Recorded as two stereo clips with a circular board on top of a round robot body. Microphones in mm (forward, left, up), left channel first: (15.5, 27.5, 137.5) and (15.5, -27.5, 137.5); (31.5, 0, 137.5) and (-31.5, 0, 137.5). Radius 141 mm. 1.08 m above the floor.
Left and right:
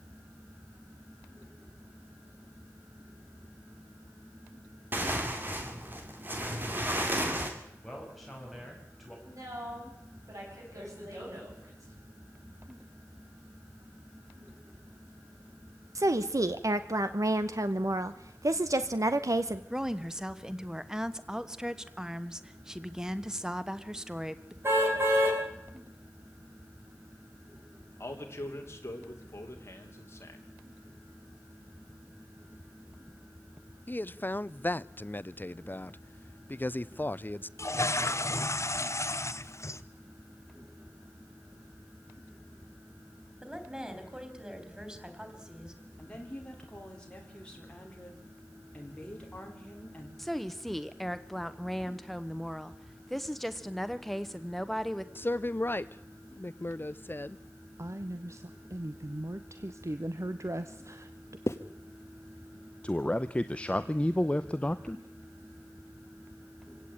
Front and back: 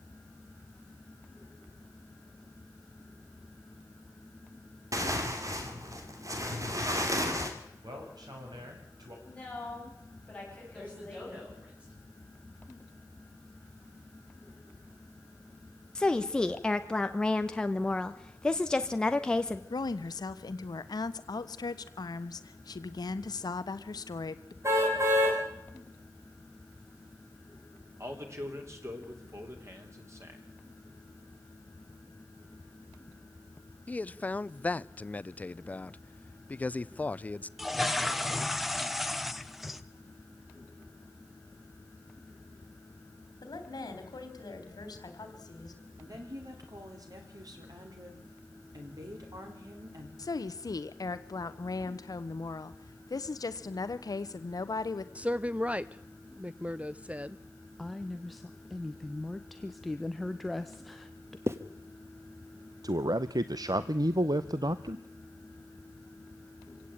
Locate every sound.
4.9 s tearing paper: 145° right, 2.5 m
7.8 s a man speaking: straight behind, 6.5 m
9.2 s a woman speaking: 75° right, 7.5 m
10.7 s a man speaking: 110° right, 9.5 m
15.9 s a woman speaking: 80° right, 0.9 m
19.7 s a woman speaking: 10° right, 1.2 m
24.6 s a car horn: 135° right, 6 m
28.0 s a man speaking: 135° left, 3 m
33.9 s a man speaking: 55° left, 0.7 m
37.6 s a toilet flushing: 95° left, 1.1 m
43.4 s a woman speaking: 15° right, 3.5 m
46.0 s a woman speaking: 160° left, 4.5 m
50.2 s a woman speaking: 5° left, 1.0 m
55.1 s a woman speaking: 115° left, 0.6 m
57.8 s a woman speaking: 90° right, 1.1 m
61.5 s a zipper: 130° left, 0.9 m
62.8 s a man speaking: 160° left, 0.6 m